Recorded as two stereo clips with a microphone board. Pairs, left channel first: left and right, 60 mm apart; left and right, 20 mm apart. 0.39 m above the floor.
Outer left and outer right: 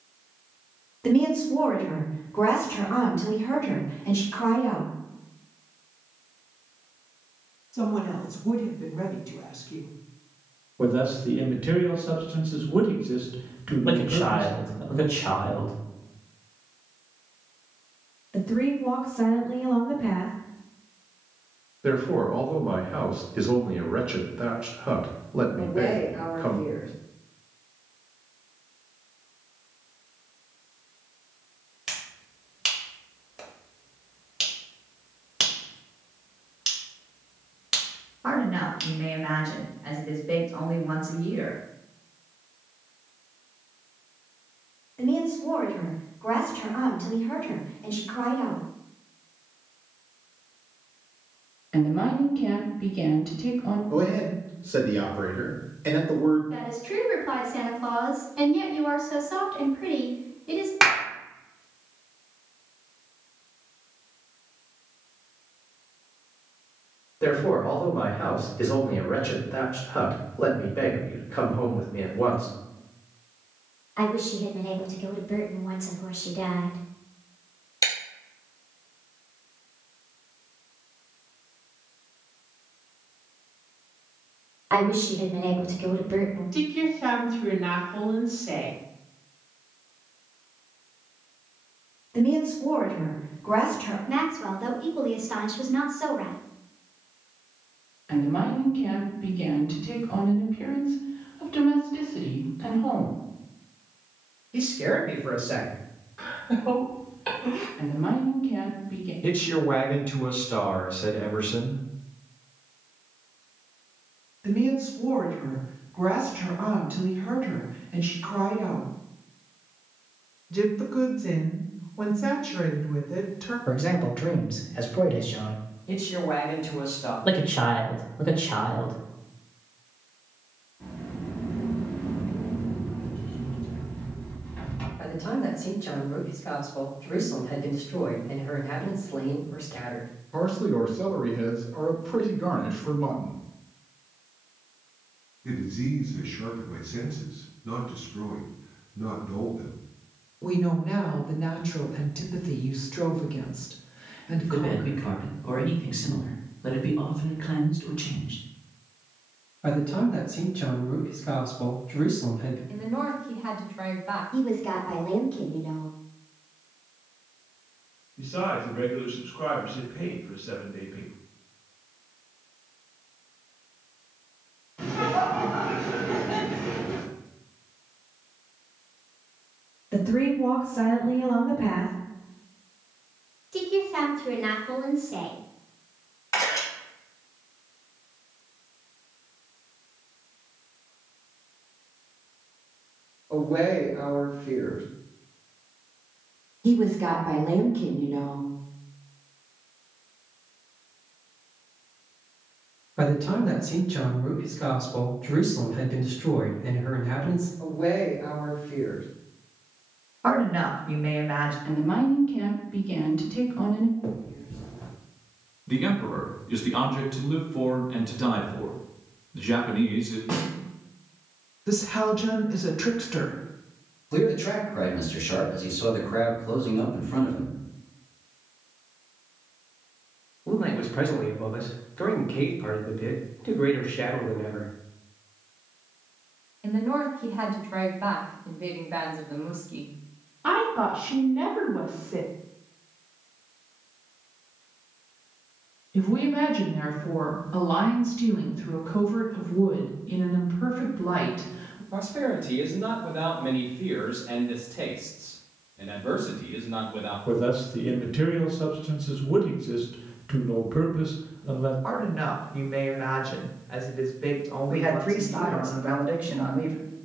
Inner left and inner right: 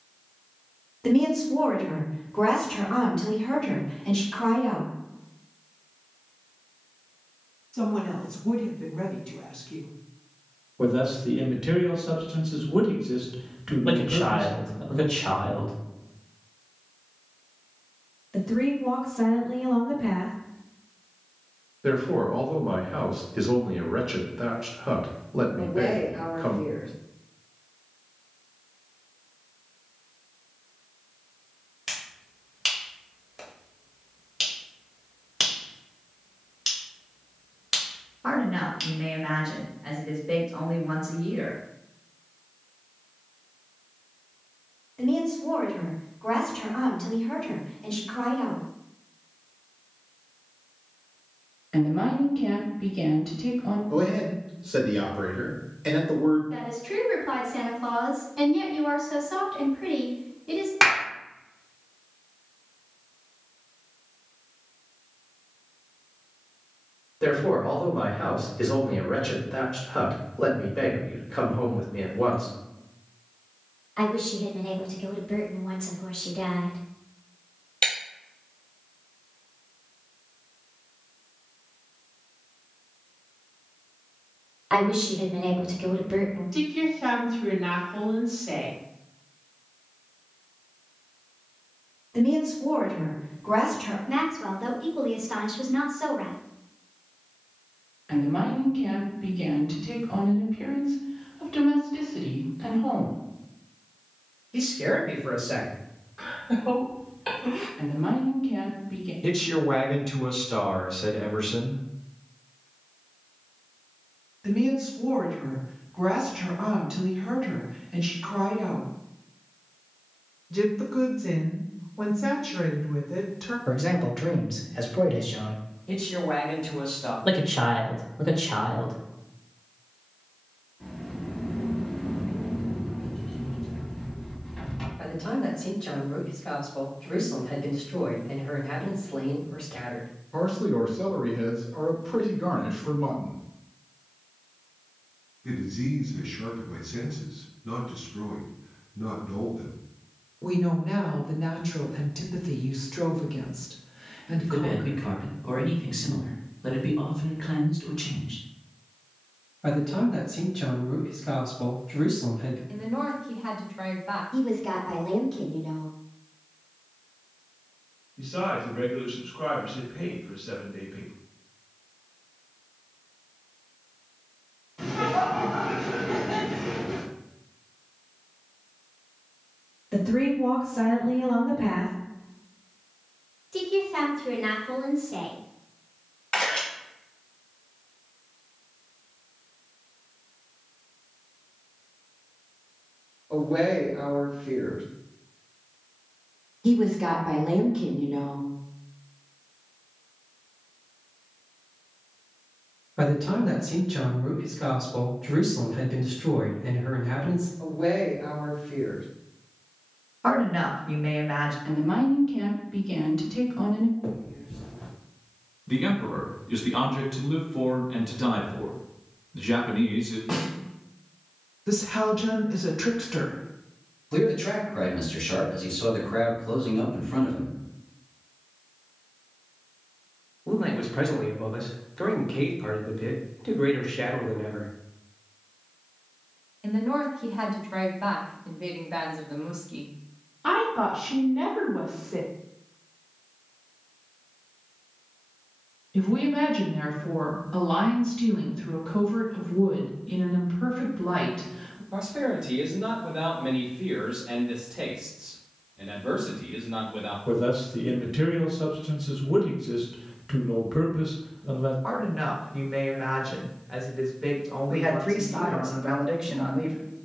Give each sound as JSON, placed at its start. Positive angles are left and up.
{"t": 1.0, "sound": "a woman speaking", "side_deg": 10, "distance_m": 0.8}
{"t": 7.7, "sound": "a woman speaking", "side_deg": 60, "distance_m": 1.9}
{"t": 10.8, "sound": "a man speaking", "side_deg": -25, "distance_m": 1.0}
{"t": 13.8, "sound": "a man speaking", "side_deg": 45, "distance_m": 1.5}
{"t": 18.3, "sound": "a woman speaking", "side_deg": 20, "distance_m": 1.2}
{"t": 21.8, "sound": "a man speaking", "side_deg": -15, "distance_m": 0.8}
{"t": 25.6, "sound": "a woman speaking", "side_deg": 30, "distance_m": 1.2}
{"t": 31.9, "sound": "a finger snap", "side_deg": -5, "distance_m": 0.9}
{"t": 38.2, "sound": "a woman speaking", "side_deg": -15, "distance_m": 1.1}
{"t": 45.0, "sound": "a woman speaking", "side_deg": 35, "distance_m": 1.6}
{"t": 51.7, "sound": "a woman speaking", "side_deg": 10, "distance_m": 1.0}
{"t": 53.9, "sound": "a man speaking", "side_deg": -35, "distance_m": 1.2}
{"t": 56.5, "sound": "a woman speaking", "side_deg": -5, "distance_m": 1.9}
{"t": 60.8, "sound": "a clap", "side_deg": -5, "distance_m": 0.6}
{"t": 67.2, "sound": "a man speaking", "side_deg": 40, "distance_m": 1.7}
{"t": 74.0, "sound": "a woman speaking", "side_deg": 50, "distance_m": 1.9}
{"t": 77.8, "sound": "breaking glass", "side_deg": 70, "distance_m": 1.0}
{"t": 84.7, "sound": "a woman speaking", "side_deg": -45, "distance_m": 1.2}
{"t": 86.5, "sound": "a woman speaking", "side_deg": -5, "distance_m": 1.7}
{"t": 92.1, "sound": "a woman speaking", "side_deg": 20, "distance_m": 1.8}
{"t": 94.1, "sound": "a woman speaking", "side_deg": -5, "distance_m": 1.1}
{"t": 98.1, "sound": "a woman speaking", "side_deg": 25, "distance_m": 1.9}
{"t": 104.5, "sound": "a man speaking", "side_deg": -20, "distance_m": 1.2}
{"t": 106.2, "sound": "laughter", "side_deg": 5, "distance_m": 1.4}
{"t": 107.8, "sound": "a woman speaking", "side_deg": 25, "distance_m": 0.8}
{"t": 109.2, "sound": "a man speaking", "side_deg": 25, "distance_m": 0.8}
{"t": 114.4, "sound": "a woman speaking", "side_deg": -30, "distance_m": 1.6}
{"t": 120.5, "sound": "a woman speaking", "side_deg": 10, "distance_m": 1.1}
{"t": 123.7, "sound": "a man speaking", "side_deg": 15, "distance_m": 0.8}
{"t": 125.9, "sound": "a man speaking", "side_deg": 55, "distance_m": 1.5}
{"t": 127.2, "sound": "a man speaking", "side_deg": 20, "distance_m": 0.8}
{"t": 130.8, "sound": "a sliding door", "side_deg": 25, "distance_m": 1.3}
{"t": 135.0, "sound": "a man speaking", "side_deg": 50, "distance_m": 1.7}
{"t": 140.3, "sound": "a man speaking", "side_deg": 0, "distance_m": 0.8}
{"t": 145.4, "sound": "a man speaking", "side_deg": -25, "distance_m": 1.9}
{"t": 150.4, "sound": "a woman speaking", "side_deg": 15, "distance_m": 0.8}
{"t": 154.4, "sound": "a man speaking", "side_deg": 20, "distance_m": 1.3}
{"t": 159.6, "sound": "a man speaking", "side_deg": 25, "distance_m": 1.9}
{"t": 162.7, "sound": "a woman speaking", "side_deg": -15, "distance_m": 1.0}
{"t": 164.3, "sound": "a woman speaking", "side_deg": 25, "distance_m": 0.8}
{"t": 168.2, "sound": "a man speaking", "side_deg": 40, "distance_m": 1.6}
{"t": 174.8, "sound": "laughter", "side_deg": 20, "distance_m": 1.4}
{"t": 179.9, "sound": "a woman speaking", "side_deg": 30, "distance_m": 1.5}
{"t": 183.5, "sound": "a woman speaking", "side_deg": -5, "distance_m": 0.9}
{"t": 186.3, "sound": "a camera shutter", "side_deg": 70, "distance_m": 1.5}
{"t": 193.3, "sound": "a woman speaking", "side_deg": -25, "distance_m": 1.2}
{"t": 196.6, "sound": "a woman speaking", "side_deg": -40, "distance_m": 0.9}
{"t": 203.0, "sound": "a man speaking", "side_deg": 10, "distance_m": 1.4}
{"t": 207.6, "sound": "a woman speaking", "side_deg": 30, "distance_m": 1.5}
{"t": 210.2, "sound": "a woman speaking", "side_deg": -20, "distance_m": 0.9}
{"t": 211.7, "sound": "a woman speaking", "side_deg": 20, "distance_m": 1.0}
{"t": 214.0, "sound": "a finger snap", "side_deg": 20, "distance_m": 1.7}
{"t": 215.7, "sound": "a man speaking", "side_deg": -5, "distance_m": 1.1}
{"t": 220.3, "sound": "a snare drum", "side_deg": 5, "distance_m": 1.7}
{"t": 221.7, "sound": "a woman speaking", "side_deg": 0, "distance_m": 1.0}
{"t": 224.1, "sound": "a man speaking", "side_deg": 55, "distance_m": 1.8}
{"t": 230.5, "sound": "a man speaking", "side_deg": 25, "distance_m": 0.9}
{"t": 236.6, "sound": "a woman speaking", "side_deg": -35, "distance_m": 1.0}
{"t": 240.4, "sound": "a woman speaking", "side_deg": -20, "distance_m": 0.9}
{"t": 245.9, "sound": "a woman speaking", "side_deg": 45, "distance_m": 1.8}
{"t": 251.9, "sound": "a man speaking", "side_deg": -30, "distance_m": 0.9}
{"t": 257.3, "sound": "a man speaking", "side_deg": -10, "distance_m": 1.0}
{"t": 261.8, "sound": "a woman speaking", "side_deg": 5, "distance_m": 0.9}
{"t": 264.7, "sound": "a man speaking", "side_deg": -20, "distance_m": 0.9}